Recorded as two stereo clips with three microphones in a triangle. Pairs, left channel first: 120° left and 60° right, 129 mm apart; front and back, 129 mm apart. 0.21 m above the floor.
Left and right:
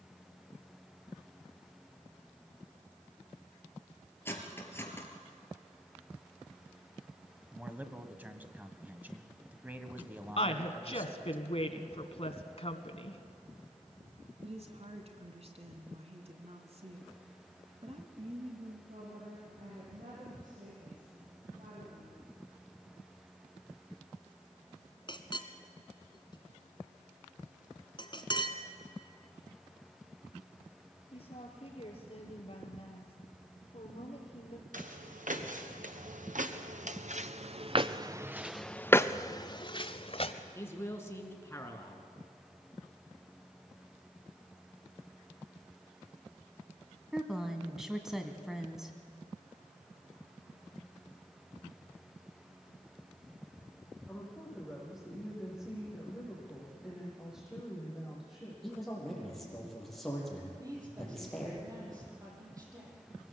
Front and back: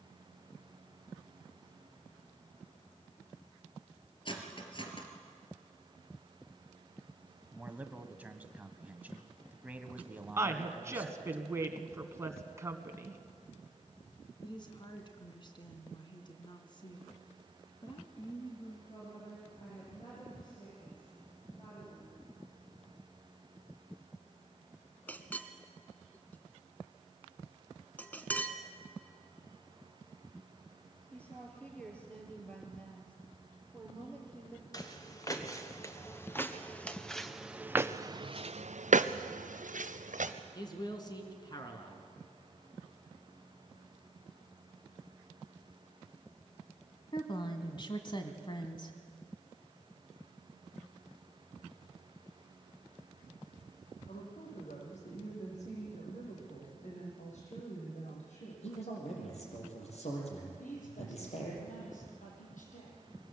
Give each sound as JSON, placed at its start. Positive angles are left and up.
{"t": 4.2, "sound": "cutlery clinking", "azimuth_deg": 50, "distance_m": 2.5}
{"t": 7.5, "sound": "a man speaking", "azimuth_deg": -120, "distance_m": 1.3}
{"t": 10.4, "sound": "a woman speaking", "azimuth_deg": 120, "distance_m": 1.5}
{"t": 14.4, "sound": "a woman speaking", "azimuth_deg": -45, "distance_m": 2.5}
{"t": 18.9, "sound": "a woman speaking", "azimuth_deg": -55, "distance_m": 9.0}
{"t": 25.1, "sound": "a clink", "azimuth_deg": 75, "distance_m": 1.2}
{"t": 31.1, "sound": "a woman speaking", "azimuth_deg": 80, "distance_m": 5.0}
{"t": 34.7, "sound": "footsteps", "azimuth_deg": -60, "distance_m": 3.0}
{"t": 40.5, "sound": "a man speaking", "azimuth_deg": 50, "distance_m": 3.0}
{"t": 47.1, "sound": "a woman speaking", "azimuth_deg": 25, "distance_m": 1.4}
{"t": 54.1, "sound": "a woman speaking", "azimuth_deg": 25, "distance_m": 9.5}
{"t": 58.6, "sound": "a man speaking", "azimuth_deg": 30, "distance_m": 6.5}
{"t": 60.5, "sound": "a woman speaking", "azimuth_deg": 5, "distance_m": 7.5}